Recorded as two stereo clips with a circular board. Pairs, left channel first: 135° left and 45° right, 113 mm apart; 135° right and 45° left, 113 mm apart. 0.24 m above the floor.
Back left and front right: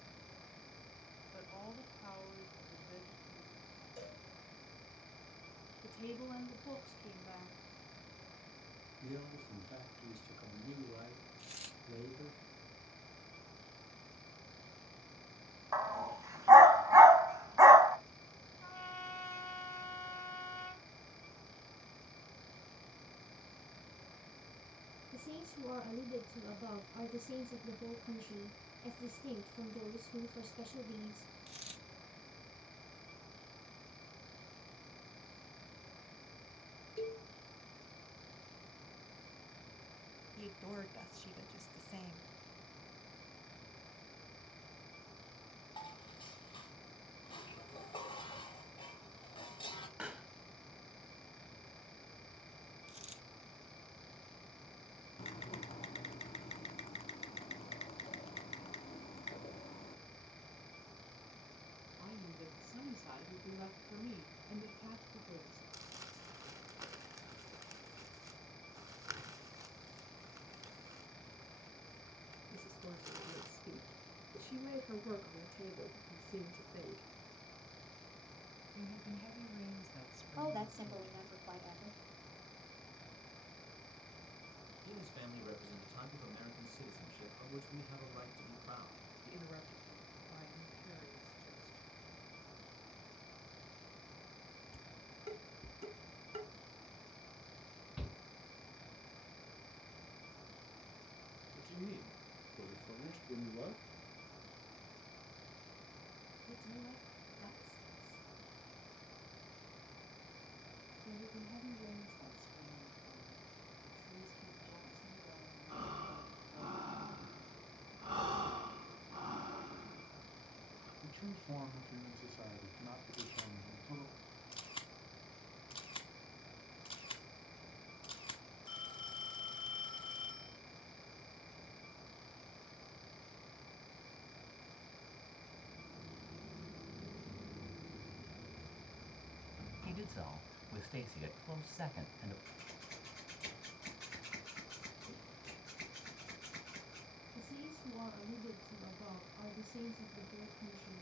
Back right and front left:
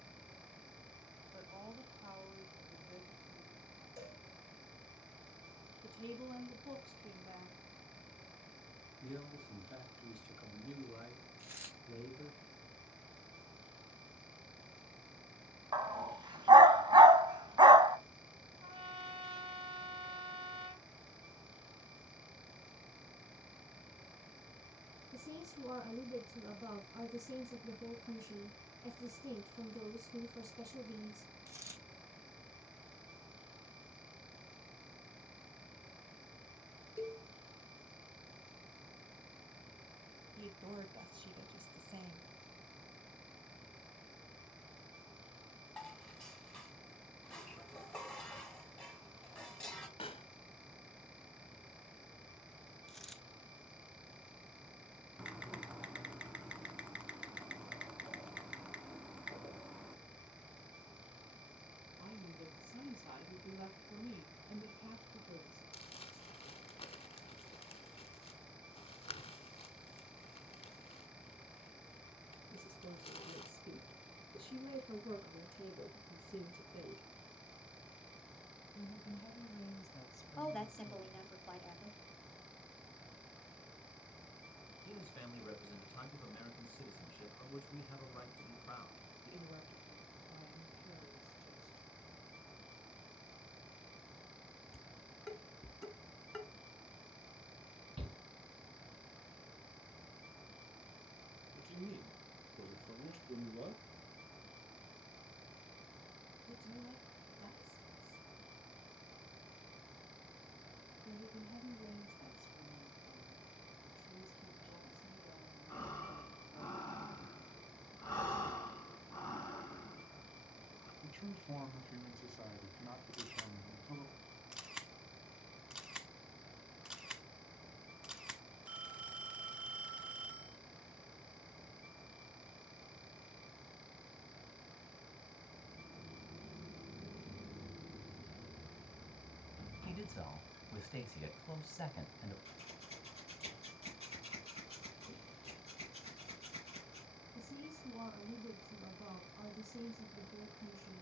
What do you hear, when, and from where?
1.3 s a woman speaking: 70° left, 1.7 m
4.0 s a cowbell: 15° right, 3 m
5.8 s a woman speaking: 70° left, 1.8 m
9.0 s a man speaking: 35° right, 3 m
11.4 s a dropped coin: 25° right, 1.7 m
15.7 s a dog barking: 10° left, 0.8 m
18.6 s a trumpet: 70° left, 1.7 m
25.1 s a woman speaking: 10° right, 2 m
31.5 s a dropped coin: 20° right, 1.8 m
37.0 s a cowbell: 115° left, 1.5 m
40.4 s a woman speaking: 50° left, 1.3 m
45.8 s dishes clattering: 145° left, 1.3 m
50.0 s a pop: 120° right, 0.8 m
52.9 s a dropped coin: 50° right, 1.1 m
55.2 s typing on a keyboard: 125° left, 0.8 m
62.0 s a woman speaking: straight ahead, 5 m
65.7 s crumpling: 105° right, 0.6 m
72.5 s a woman speaking: 20° left, 2.5 m
78.8 s a woman speaking: 135° right, 1.3 m
80.4 s a woman speaking: 55° right, 1.4 m
84.8 s a man speaking: 60° right, 2.5 m
89.2 s a woman speaking: 45° left, 3.5 m
94.7 s dishes clattering: 45° right, 1.6 m
98.0 s a shout: 40° left, 2 m
101.5 s a man speaking: 40° left, 4 m
106.5 s a woman speaking: 70° left, 3.5 m
111.0 s a woman speaking: 10° left, 6.5 m
115.7 s breathing: 70° right, 3 m
121.0 s a man speaking: 35° right, 1.9 m
123.1 s a camera shutter: 125° left, 0.9 m
128.7 s a phone ringing: 120° left, 1.0 m
135.6 s a sliding door: 10° left, 3 m
139.8 s a man speaking: 100° right, 1.6 m
142.4 s scissors: 40° left, 4.5 m
147.3 s a woman speaking: 10° right, 1.8 m